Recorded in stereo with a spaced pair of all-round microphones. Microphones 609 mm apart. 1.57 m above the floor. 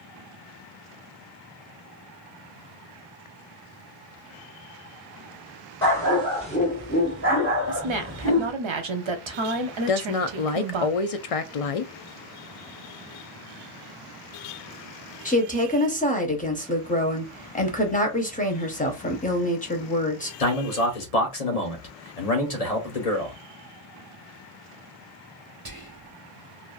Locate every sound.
5.8 s a dog barking: 5° left (ahead or behind), 1.3 m; by 8.5 s 25° left (ahead or behind), 1.5 m
7.7 s a woman speaking: 50° right (ahead or behind), 0.7 m
9.9 s a woman speaking: 70° left (ahead or behind), 0.5 m
15.2 s a woman speaking: 15° left (ahead or behind), 0.8 m
20.4 s a man speaking: 75° left (ahead or behind), 1.2 m
25.6 s whispering: 60° right (ahead or behind), 1.1 m